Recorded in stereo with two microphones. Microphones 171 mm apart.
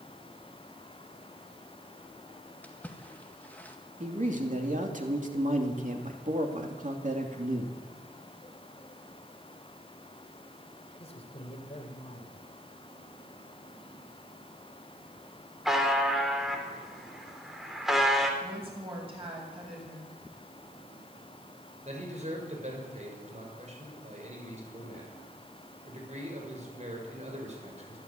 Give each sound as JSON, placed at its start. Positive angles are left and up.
{"t": 2.6, "sound": "a splash", "side_deg": 10, "distance_m": 1.8}
{"t": 4.0, "sound": "a man speaking", "side_deg": -45, "distance_m": 3.0}
{"t": 11.0, "sound": "a man speaking", "side_deg": 35, "distance_m": 4.0}
{"t": 15.7, "sound": "a buzzer", "side_deg": -5, "distance_m": 3.0}
{"t": 18.4, "sound": "a woman speaking", "side_deg": -30, "distance_m": 7.5}
{"t": 21.9, "sound": "a man speaking", "side_deg": -45, "distance_m": 6.5}